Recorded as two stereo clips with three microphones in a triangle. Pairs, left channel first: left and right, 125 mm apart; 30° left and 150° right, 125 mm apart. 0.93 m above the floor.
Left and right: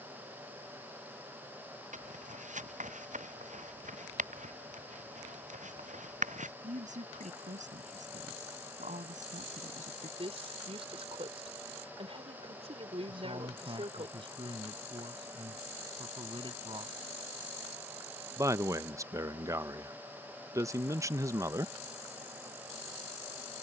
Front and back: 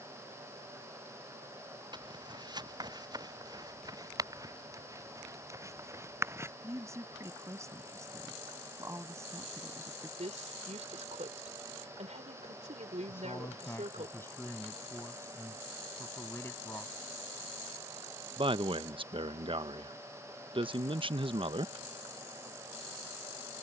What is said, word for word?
You observe pretty closely just then, for all was spent today. Is this Eustace Quote? And having considered the narrow circle of stream that pours from Purpuritic Rock. By the way, Miss Berengaria, does he mention his mother?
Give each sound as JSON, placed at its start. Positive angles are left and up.
{"t": 1.9, "sound": "footsteps", "azimuth_deg": -95}
{"t": 6.6, "sound": "a woman speaking", "azimuth_deg": -85}
{"t": 10.2, "sound": "a woman speaking", "azimuth_deg": -125}
{"t": 13.1, "sound": "a man speaking", "azimuth_deg": -40}
{"t": 18.4, "sound": "a man speaking", "azimuth_deg": -145}